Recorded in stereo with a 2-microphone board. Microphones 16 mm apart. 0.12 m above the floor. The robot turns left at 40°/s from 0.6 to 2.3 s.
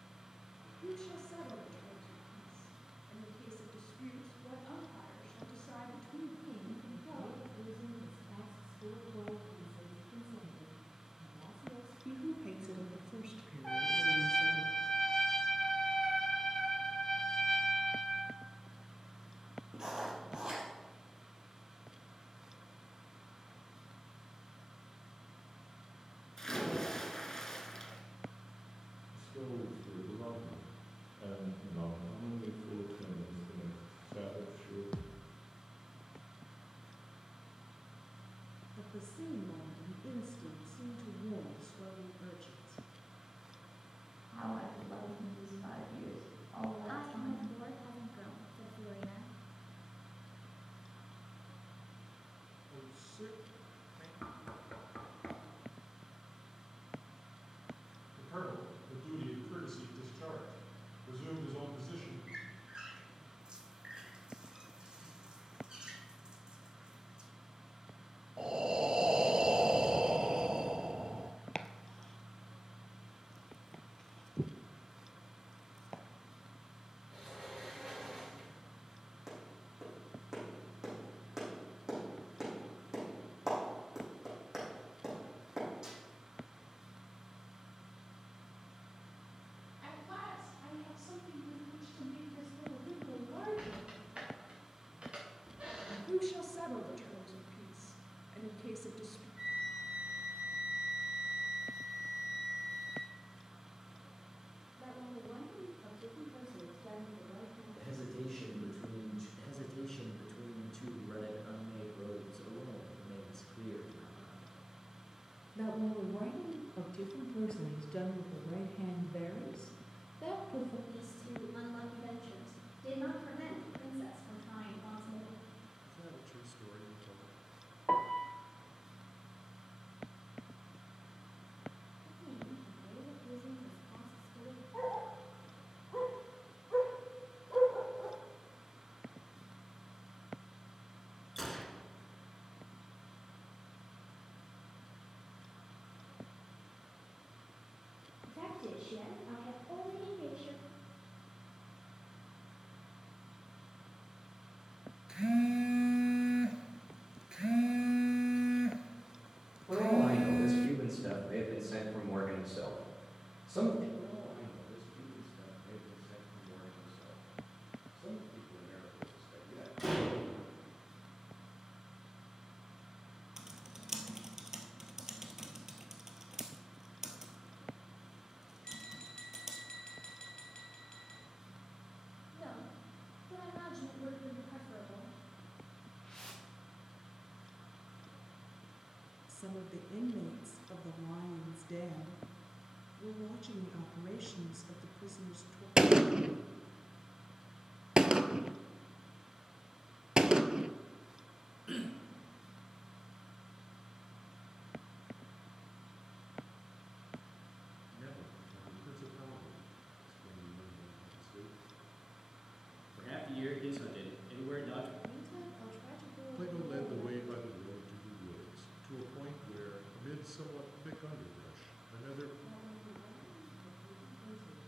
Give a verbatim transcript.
Who shall settle the court of peace? In the case of disputes, what umpire shall decide between king and foe? Losing his tasks for goal pieces consented. He who hates it in the first period will lose it. At the same moment, an instinct seemed to warm the swelling urchins. How I've loved him these five years. All that time. I am bored hasn't grown, said Fiorina. Oh, sir. The colonel, the duty of courtesy discharged, resumed his own position. Who shall settle the terms of peace? And in case of dispute, that only one of different persons standing the right hand. Hesitation between hesitation between two red unmade roads alone remains clear to my mind. That while the writing of different persons done with the right hand varies, that put these two unlucky ventures did not prevent the princess from trying once more. Is that a true story you told? That dish yet, I have only engaged her. For all I know, this Cuban stuff may have been sent from Morgan himself. Some people, for all I know, this Cuban stuff may have been sent from Morgan himself. Some people in America suspect that. No, but I imagine it would have been preferable. Some of the inmates of the Lion's Den were watching the operations of the prisoners' torture. Never, the principality, explained the sleep. For half a year, he's hunted anywhere Dodger. Plato led the way by the road to the woods, to a point where, amid somewhat thick underbrush, another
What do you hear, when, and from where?
0.8 s a woman speaking: 145° left, 2.5 m; by 7.3 s 85° left, 2.5 m
6.3 s a woman speaking: 70° right (ahead or behind), 4.5 m
12.1 s a woman speaking: 40° right (ahead or behind), 1.9 m
13.6 s a trumpet: 30° left (ahead or behind), 2.5 m
19.7 s writing: 45° right (ahead or behind), 3.5 m
26.4 s a splash: 35° left (ahead or behind), 1.6 m
29.1 s a man speaking: 35° right (ahead or behind), 3.5 m
34.9 s a thud: 80° left, 0.6 m
38.8 s a woman speaking: 25° left (ahead or behind), 1.2 m
44.3 s a woman speaking: 15° right (ahead or behind), 5 m
46.9 s a woman speaking: 20° left (ahead or behind), 1.1 m
52.7 s a woman speaking: 10° right (ahead or behind), 1.9 m
54.2 s knocking: 50° left (ahead or behind), 1.1 m
58.2 s a man speaking: 5° left (ahead or behind), 3.5 m
62.3 s a squeak: 60° right (ahead or behind), 1.7 m
68.4 s breathing: 55° right (ahead or behind), 0.5 m
71.5 s chopping: 35° left (ahead or behind), 0.5 m
77.1 s a sliding door: 20° right (ahead or behind), 5 m
79.3 s a clap: 25° right (ahead or behind), 5 m
85.8 s a snare drum: 35° right (ahead or behind), 5 m
89.8 s a man speaking: 5° right (ahead or behind), 4 m
93.6 s a squeak: 85° right, 3.5 m
96.1 s a woman speaking: 10° left (ahead or behind), 2.0 m
99.4 s a flute: 40° right (ahead or behind), 3 m
104.8 s a woman speaking: 40° right (ahead or behind), 3.5 m
107.8 s a man speaking: 15° right (ahead or behind), 3.5 m
109.4 s a man speaking: 20° left (ahead or behind), 1.8 m
115.5 s a woman speaking: 50° left (ahead or behind), 2 m
120.9 s a woman speaking: 10° right (ahead or behind), 4 m
125.8 s a man speaking: 5° left (ahead or behind), 1.2 m
127.9 s a piano: 25° left (ahead or behind), 0.6 m
132.1 s a woman speaking: 5° right (ahead or behind), 5 m
134.7 s a dog barking: 20° left (ahead or behind), 1.6 m
141.4 s a gunshot: 10° left (ahead or behind), 1.1 m
148.3 s a woman speaking: 60° right (ahead or behind), 2 m
155.1 s a phone buzzing: 45° right (ahead or behind), 0.9 m
159.7 s a man speaking: 10° right (ahead or behind), 5.5 m
163.9 s a man speaking: 20° right (ahead or behind), 2.5 m
169.8 s a door slam: 5° right (ahead or behind), 4 m
173.4 s typing on a keyboard: 30° right (ahead or behind), 1.3 m
178.6 s tapping: 50° left (ahead or behind), 2.5 m
182.3 s a woman speaking: 15° left (ahead or behind), 4 m
186.0 s a whoosh: 25° left (ahead or behind), 2.5 m
189.3 s a woman speaking: 15° right (ahead or behind), 1.3 m
195.8 s a gunshot: 55° right (ahead or behind), 0.5 m
201.7 s throat clearing: 25° right (ahead or behind), 1.3 m
207.9 s a man speaking: 25° right (ahead or behind), 1.3 m
213.0 s a man speaking: 20° right (ahead or behind), 1.5 m
215.0 s a woman speaking: 30° left (ahead or behind), 1.9 m
216.3 s a man speaking: 10° right (ahead or behind), 1.1 m
222.4 s a woman speaking: 15° right (ahead or behind), 4 m